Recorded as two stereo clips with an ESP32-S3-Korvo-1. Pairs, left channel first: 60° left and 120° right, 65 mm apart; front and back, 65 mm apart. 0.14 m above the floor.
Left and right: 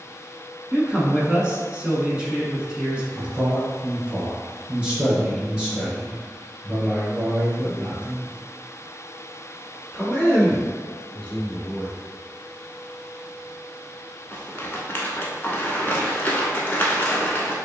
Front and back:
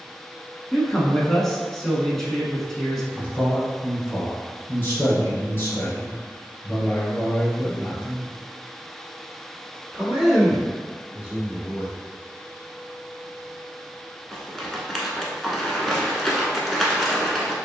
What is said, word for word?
You come with us?" Sylvie entreated with tears. I thought and thought, and studied and studied, but I arrived at nothing. "Come in," resumed the Lord.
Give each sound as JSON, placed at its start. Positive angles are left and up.
{"t": 0.7, "sound": "a man speaking", "azimuth_deg": -75, "distance_m": 1.1}
{"t": 3.1, "sound": "a man speaking", "azimuth_deg": -50, "distance_m": 1.9}
{"t": 9.9, "sound": "a man speaking", "azimuth_deg": 110, "distance_m": 1.1}
{"t": 14.3, "sound": "a rattle", "azimuth_deg": 85, "distance_m": 0.9}